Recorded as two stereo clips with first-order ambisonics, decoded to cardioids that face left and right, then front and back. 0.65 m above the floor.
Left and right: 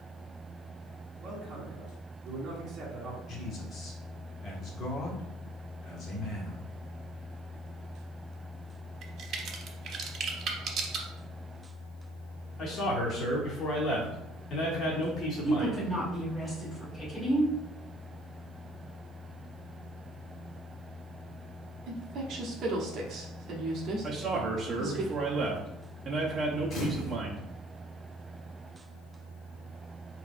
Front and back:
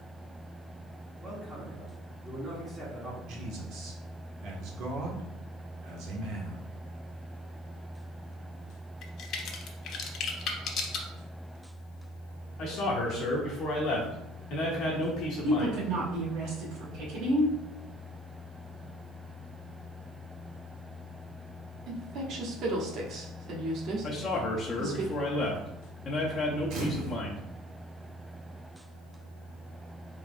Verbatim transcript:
Well, covenant, you will not accept the love of Jesus as God, as a man. I saw her, sir, before I left, and I've had no peace of People mind. People could not be arrested for picketing. Infectious fiddlesticks, said Eustace. I saw her, sir, Speak. before I left, and I've had no peace of mind.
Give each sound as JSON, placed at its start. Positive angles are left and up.
{"t": 1.2, "sound": "a man speaking", "azimuth_deg": -100, "distance_m": 1.1}
{"t": 3.3, "sound": "a man speaking", "azimuth_deg": 150, "distance_m": 1.5}
{"t": 9.0, "sound": "a crack", "azimuth_deg": -40, "distance_m": 0.7}
{"t": 12.6, "sound": "a man speaking", "azimuth_deg": 35, "distance_m": 1.1}
{"t": 15.4, "sound": "a woman speaking", "azimuth_deg": 180, "distance_m": 1.9}
{"t": 21.9, "sound": "a woman speaking", "azimuth_deg": -135, "distance_m": 1.1}
{"t": 24.0, "sound": "a man speaking", "azimuth_deg": -45, "distance_m": 0.6}
{"t": 26.7, "sound": "a camera shutter", "azimuth_deg": 150, "distance_m": 1.5}